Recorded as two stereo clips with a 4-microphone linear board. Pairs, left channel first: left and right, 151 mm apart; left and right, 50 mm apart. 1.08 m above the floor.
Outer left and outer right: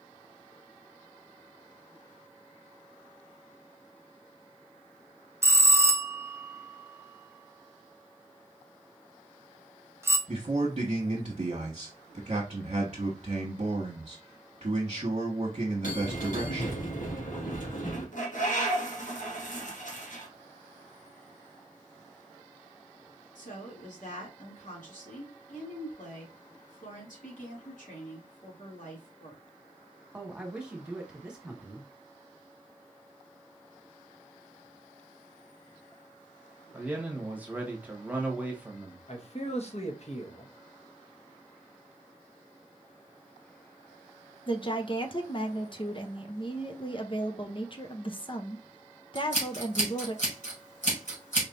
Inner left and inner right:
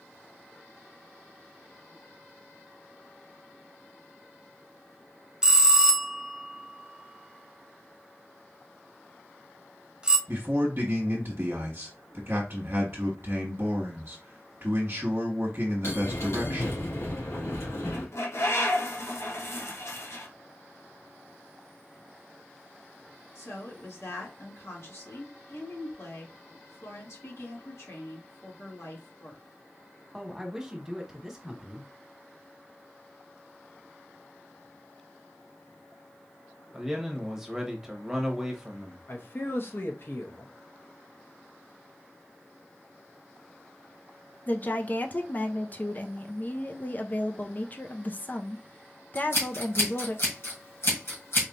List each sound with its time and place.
5.4 s a bell: 20° right (ahead or behind), 0.6 m
10.3 s a man speaking: 45° right (ahead or behind), 1.3 m
15.8 s a bell: 65° left (ahead or behind), 2.5 m
17.9 s a bird: 65° left (ahead or behind), 1.1 m
23.4 s a woman speaking: 65° left (ahead or behind), 2.5 m
30.1 s a man speaking: 5° right (ahead or behind), 1.4 m
36.7 s a man speaking: 10° right (ahead or behind), 1.1 m
39.1 s a man speaking: 50° left (ahead or behind), 1.0 m
44.5 s a woman speaking: 35° left (ahead or behind), 0.6 m
49.1 s scissors: 60° left (ahead or behind), 2 m